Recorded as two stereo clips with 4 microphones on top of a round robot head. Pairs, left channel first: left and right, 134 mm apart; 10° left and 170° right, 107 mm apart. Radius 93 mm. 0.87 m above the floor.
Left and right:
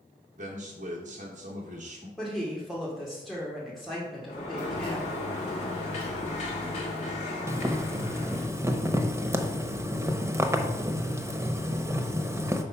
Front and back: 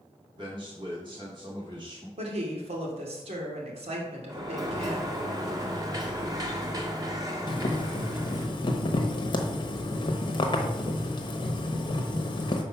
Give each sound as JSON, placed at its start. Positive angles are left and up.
{"t": 0.4, "sound": "a man speaking", "azimuth_deg": -120, "distance_m": 2.0}
{"t": 2.2, "sound": "a woman speaking", "azimuth_deg": 180, "distance_m": 2.0}
{"t": 4.3, "sound": "a sliding door", "azimuth_deg": 135, "distance_m": 1.6}
{"t": 7.5, "sound": "boiling", "azimuth_deg": -25, "distance_m": 0.9}